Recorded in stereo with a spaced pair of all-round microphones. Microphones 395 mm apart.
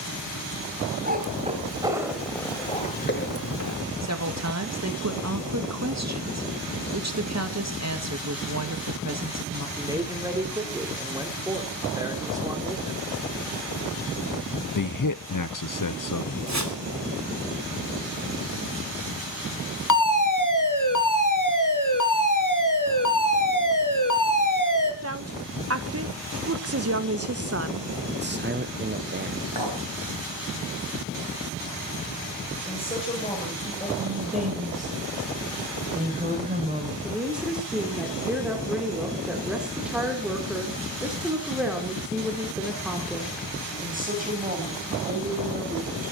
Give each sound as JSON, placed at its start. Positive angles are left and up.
{"t": 1.1, "sound": "a cat meowing", "side_deg": -20, "distance_m": 3.0}
{"t": 4.0, "sound": "a woman speaking", "side_deg": -40, "distance_m": 2.0}
{"t": 9.8, "sound": "a man speaking", "side_deg": -10, "distance_m": 3.5}
{"t": 14.8, "sound": "a man speaking", "side_deg": 50, "distance_m": 0.7}
{"t": 16.5, "sound": "a whoosh", "side_deg": -40, "distance_m": 3.0}
{"t": 19.9, "sound": "a fire alarm", "side_deg": 45, "distance_m": 2.0}
{"t": 25.0, "sound": "a woman speaking", "side_deg": -35, "distance_m": 1.3}
{"t": 28.2, "sound": "a man speaking", "side_deg": -25, "distance_m": 1.0}
{"t": 29.6, "sound": "a clink", "side_deg": 75, "distance_m": 4.0}
{"t": 32.6, "sound": "a woman speaking", "side_deg": 15, "distance_m": 7.0}
{"t": 34.0, "sound": "a woman speaking", "side_deg": -20, "distance_m": 6.5}
{"t": 37.0, "sound": "a woman speaking", "side_deg": 0, "distance_m": 4.0}
{"t": 43.8, "sound": "a woman speaking", "side_deg": -20, "distance_m": 7.0}